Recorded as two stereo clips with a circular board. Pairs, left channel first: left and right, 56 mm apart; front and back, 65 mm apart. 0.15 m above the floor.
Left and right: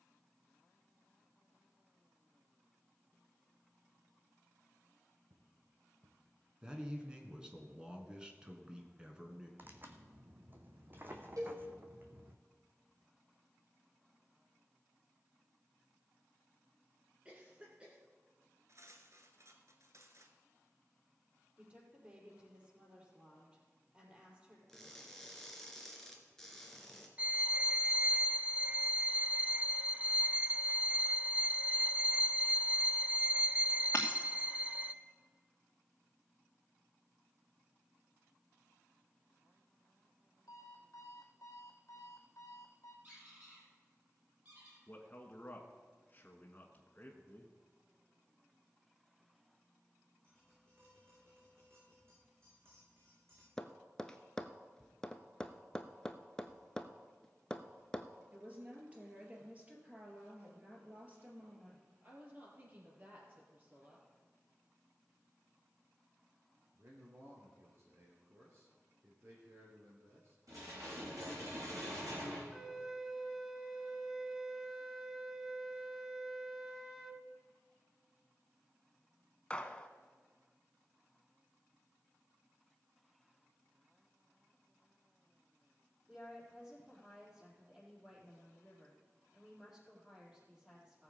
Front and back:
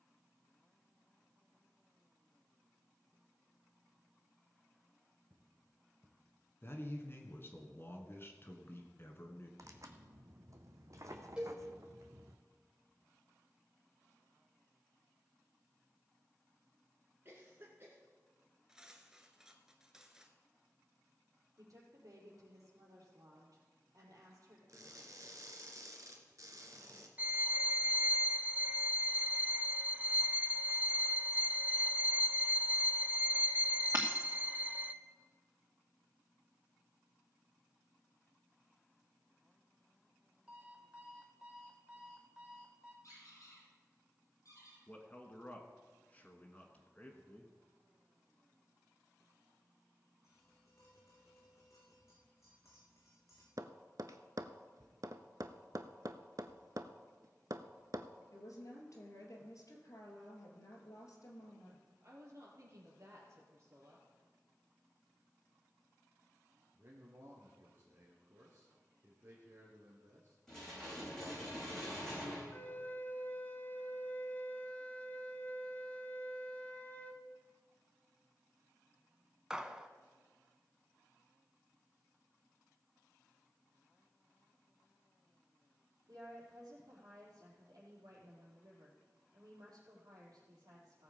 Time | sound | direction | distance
5.3 | footsteps | 95° right | 2 m
6.6 | a man speaking | 25° right | 1.6 m
9.6 | tearing paper | 145° right | 1.2 m
11.4 | a cowbell | 105° right | 5 m
17.2 | a cough | 150° right | 1.7 m
18.7 | cutlery clinking | 100° right | 1.2 m
21.6 | a woman speaking | 155° right | 5 m
24.7 | crushing | 175° left | 1.9 m
27.2 | a violin | 135° right | 0.5 m
33.9 | breaking glass | 135° left | 2.5 m
40.5 | an alarm clock | 110° left | 2.5 m
43.0 | a squeak | 30° right | 4 m
44.9 | a man speaking | 55° left | 1.5 m
50.2 | tapping | 45° right | 5 m
53.6 | tapping | 170° left | 0.7 m
58.3 | a woman speaking | 25° right | 3 m
62.0 | a woman speaking | 140° right | 4.5 m
66.7 | a man speaking | 130° right | 3 m
70.5 | dishes clattering | 80° right | 6.5 m
72.5 | a flute | 15° right | 1.2 m
79.5 | a gunshot | 120° left | 0.8 m
86.1 | a woman speaking | 160° right | 4.5 m